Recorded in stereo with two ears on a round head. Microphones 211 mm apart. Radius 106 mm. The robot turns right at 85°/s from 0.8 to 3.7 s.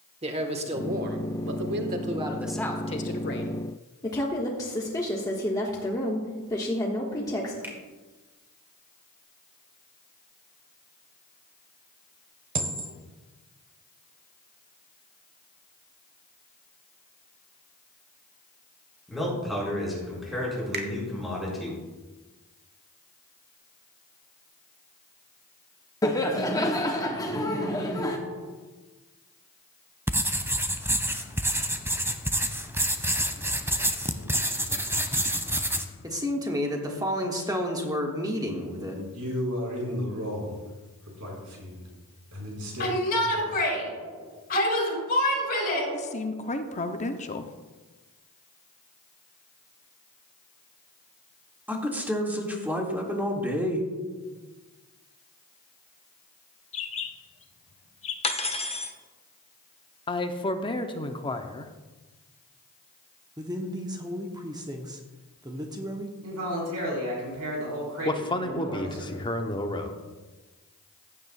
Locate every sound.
0.2 s a man speaking: 145° right, 1.3 m; by 3.6 s 95° left, 1.3 m
4.0 s a woman speaking: 15° left (ahead or behind), 1.3 m
7.6 s a finger snap: 10° right (ahead or behind), 1.9 m
12.6 s a dropped coin: 35° right (ahead or behind), 1.1 m
19.1 s a man speaking: centre (ahead or behind), 5 m
20.7 s a finger snap: 45° right (ahead or behind), 1.4 m
26.0 s laughter: 15° left (ahead or behind), 0.8 m
30.1 s writing: 10° right (ahead or behind), 0.6 m
36.0 s a man speaking: 15° right (ahead or behind), 1.4 m
39.1 s a man speaking: 70° right (ahead or behind), 5 m
42.8 s a shout: 40° left (ahead or behind), 5.5 m
45.9 s a woman speaking: 30° left (ahead or behind), 0.7 m
51.7 s a man speaking: 5° right (ahead or behind), 1.6 m
56.7 s a bird: 30° left (ahead or behind), 1.0 m
58.2 s cutlery clinking: 25° left (ahead or behind), 0.7 m
60.1 s a man speaking: 20° left (ahead or behind), 0.7 m
63.4 s a woman speaking: 15° right (ahead or behind), 0.8 m
66.2 s a man speaking: 75° right (ahead or behind), 6 m
68.0 s a man speaking: 20° left (ahead or behind), 0.8 m